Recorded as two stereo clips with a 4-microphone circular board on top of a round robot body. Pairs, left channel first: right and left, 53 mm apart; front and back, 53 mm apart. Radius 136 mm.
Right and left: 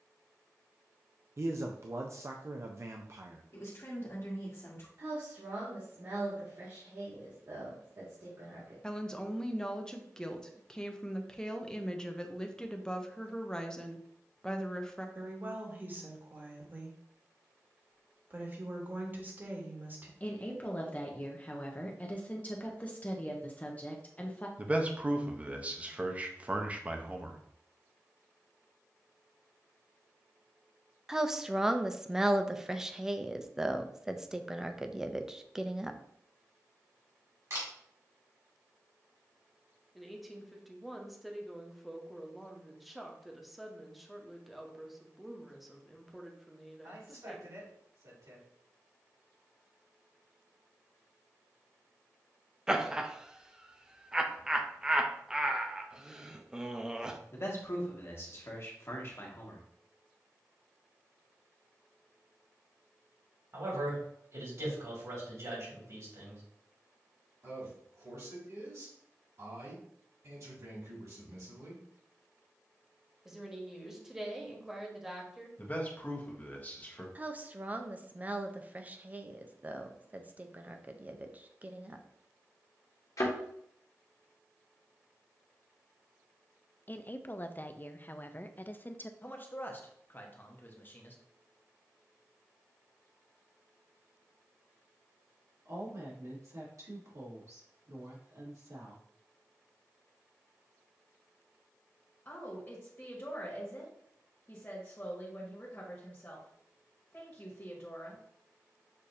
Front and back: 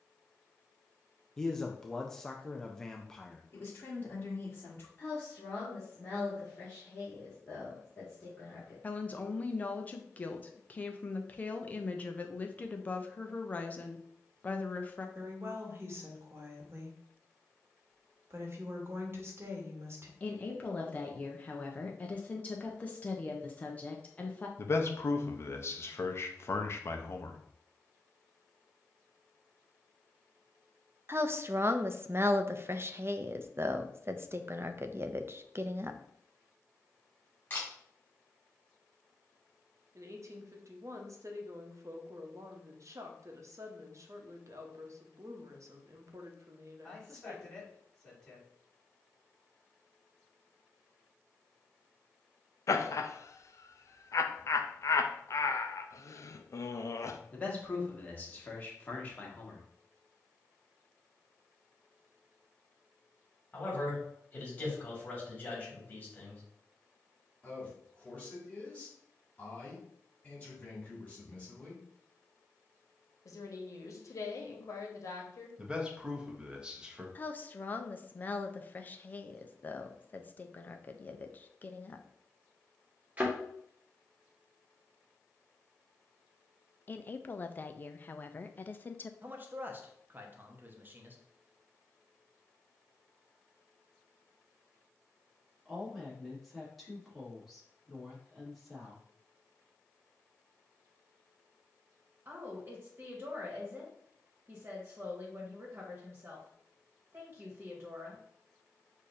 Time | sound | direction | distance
1.4 | a man speaking | 75° left | 0.6 m
3.5 | a woman speaking | 45° right | 1.7 m
5.0 | a woman speaking | 65° left | 1.8 m
8.8 | a woman speaking | 25° right | 0.8 m
15.2 | a woman speaking | 145° left | 1.2 m
20.2 | a woman speaking | 45° right | 0.8 m
24.6 | a man speaking | 30° left | 0.8 m
31.1 | a woman speaking | 170° left | 0.6 m
37.5 | a camera shutter | 55° left | 2 m
40.0 | a woman speaking | straight behind | 0.9 m
46.8 | a man speaking | 80° left | 2.5 m
52.7 | laughter | 15° left | 0.7 m
57.3 | a man speaking | 60° right | 1.5 m
63.5 | a man speaking | 60° left | 2.5 m
67.4 | a man speaking | 65° left | 2.5 m
73.2 | a woman speaking | 10° left | 1.2 m
75.6 | a man speaking | 120° right | 1.2 m
77.2 | a woman speaking | 40° left | 0.7 m
83.2 | a thud | 115° right | 0.9 m
86.9 | a woman speaking | 45° right | 0.5 m
89.2 | a man speaking | 135° right | 1.0 m
95.7 | a woman speaking | 90° left | 2 m
102.2 | a woman speaking | 145° right | 1.4 m